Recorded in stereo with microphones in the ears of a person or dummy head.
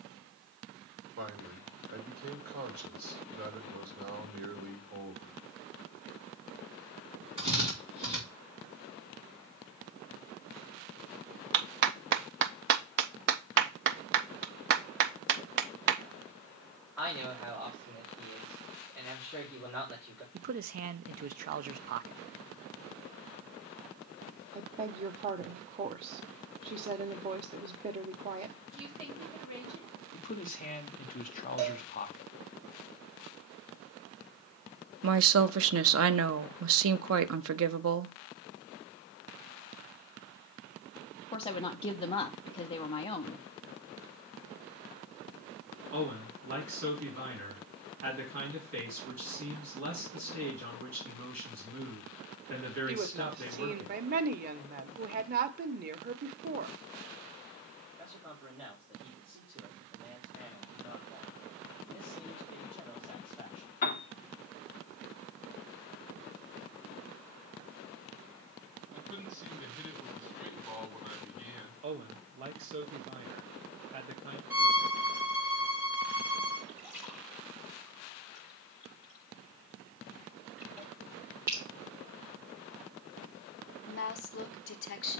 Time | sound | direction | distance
1.2 | a man speaking | 50° right (ahead or behind) | 2 m
7.4 | a drill | 30° right (ahead or behind) | 3.5 m
11.5 | a clap | 55° right (ahead or behind) | 0.5 m
17.0 | a man speaking | 5° right (ahead or behind) | 4 m
20.3 | a man speaking | 45° right (ahead or behind) | 0.6 m
24.5 | a woman speaking | 35° right (ahead or behind) | 0.6 m
28.7 | a woman speaking | 30° right (ahead or behind) | 4 m
30.1 | a man speaking | 40° left (ahead or behind) | 1.2 m
31.6 | a cowbell | 30° right (ahead or behind) | 1.4 m
35.0 | a woman speaking | 75° right (ahead or behind) | 0.7 m
41.3 | a woman speaking | 25° left (ahead or behind) | 1.0 m
45.9 | a man speaking | 45° right (ahead or behind) | 3.5 m
52.9 | a woman speaking | 50° right (ahead or behind) | 1.1 m
58.0 | a man speaking | 5° right (ahead or behind) | 4.5 m
63.8 | a piano | 40° left (ahead or behind) | 1.5 m
68.9 | a man speaking | 5° right (ahead or behind) | 6.5 m
71.8 | a man speaking | 35° right (ahead or behind) | 0.8 m
74.5 | a violin | 15° right (ahead or behind) | 3.5 m
76.7 | a splash | 5° right (ahead or behind) | 6.5 m
81.5 | dripping | 10° right (ahead or behind) | 1.6 m
83.9 | a woman speaking | 55° left (ahead or behind) | 0.9 m